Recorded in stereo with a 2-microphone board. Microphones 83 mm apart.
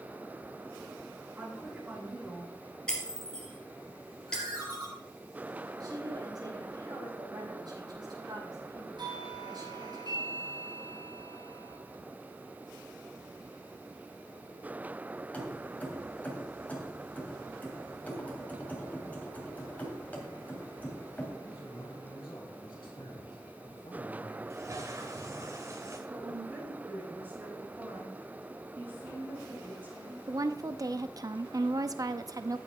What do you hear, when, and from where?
1.4 s a woman speaking: 5° right (ahead or behind), 8 m
2.9 s breaking glass: 10° left (ahead or behind), 3 m
4.3 s a ringtone: 50° right (ahead or behind), 3 m
5.8 s a woman speaking: 50° right (ahead or behind), 5.5 m
9.0 s a doorbell: 60° right (ahead or behind), 5 m
15.3 s keys jangling: 15° left (ahead or behind), 3 m
21.4 s a man speaking: 60° left (ahead or behind), 3.5 m
24.5 s a toilet flushing: 35° right (ahead or behind), 1.9 m
26.1 s a woman speaking: 25° right (ahead or behind), 4.5 m
30.3 s a woman speaking: 45° right (ahead or behind), 0.6 m